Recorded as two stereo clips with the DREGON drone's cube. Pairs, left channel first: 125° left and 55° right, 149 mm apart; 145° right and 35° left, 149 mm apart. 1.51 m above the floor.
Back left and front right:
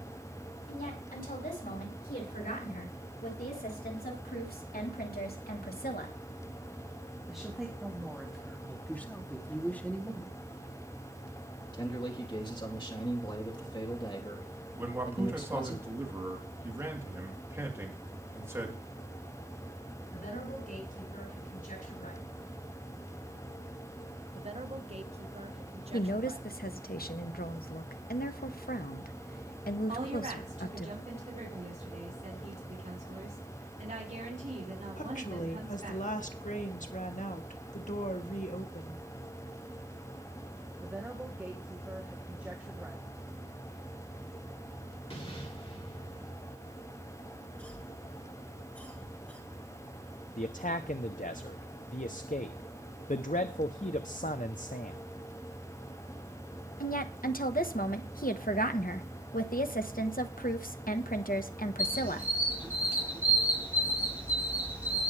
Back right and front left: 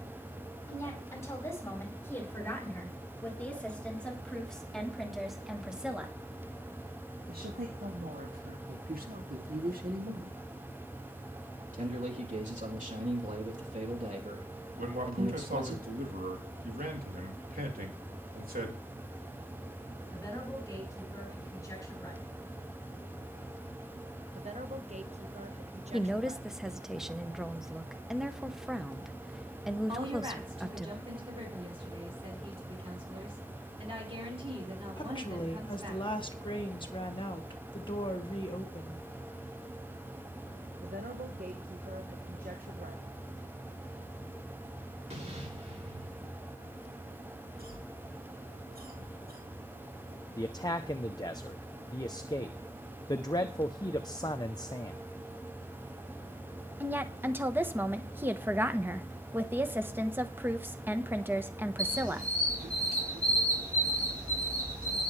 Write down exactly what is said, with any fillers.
And yet, until this moment, he had forgotten her, with the assistance of proofs and printers and Priscilla. I should think no more of her, but do something foolish anymore. Tenderly he gazes on the shining blade of the fatal dagger. When Wapuna saw his deliverer, he ran to him, panting, and said, The venerable gatekeeper had conjectured right. The venerable gatekeeper had conjectured He noticed right. this hesitation in Drone's look, and therefore frowned, and moved All closer up to him. Jump into the river yesterday, said he to the councillors, and I guarantee that not one of them comes as back. The last grains ran out, the door reopened. The venerable gatekeeper had conjectured right. The attack in the desert, the escape, the dreadful heat of sun and sand. And yet, until this moment, he had forgotten her, with the assistance of proofs and printers and Priscilla.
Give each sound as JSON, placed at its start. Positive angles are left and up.
{"t": 0.7, "sound": "a woman speaking", "azimuth_deg": 145, "distance_m": 5.5}
{"t": 7.3, "sound": "a woman speaking", "azimuth_deg": 35, "distance_m": 2.0}
{"t": 8.7, "sound": "a man speaking", "azimuth_deg": 45, "distance_m": 2.5}
{"t": 11.7, "sound": "a man speaking", "azimuth_deg": 70, "distance_m": 3.5}
{"t": 14.8, "sound": "a man speaking", "azimuth_deg": 20, "distance_m": 3.5}
{"t": 20.1, "sound": "a woman speaking", "azimuth_deg": 145, "distance_m": 9.0}
{"t": 24.4, "sound": "a woman speaking", "azimuth_deg": -5, "distance_m": 1.3}
{"t": 25.9, "sound": "a woman speaking", "azimuth_deg": 120, "distance_m": 1.1}
{"t": 29.9, "sound": "a woman speaking", "azimuth_deg": -15, "distance_m": 4.5}
{"t": 35.0, "sound": "a woman speaking", "azimuth_deg": 160, "distance_m": 1.8}
{"t": 40.8, "sound": "a woman speaking", "azimuth_deg": 25, "distance_m": 1.3}
{"t": 45.1, "sound": "an explosion", "azimuth_deg": 75, "distance_m": 4.0}
{"t": 47.6, "sound": "a cough", "azimuth_deg": 45, "distance_m": 3.0}
{"t": 50.4, "sound": "a man speaking", "azimuth_deg": 150, "distance_m": 0.7}
{"t": 56.8, "sound": "a woman speaking", "azimuth_deg": 110, "distance_m": 1.2}
{"t": 61.8, "sound": "a squeak", "azimuth_deg": 20, "distance_m": 6.0}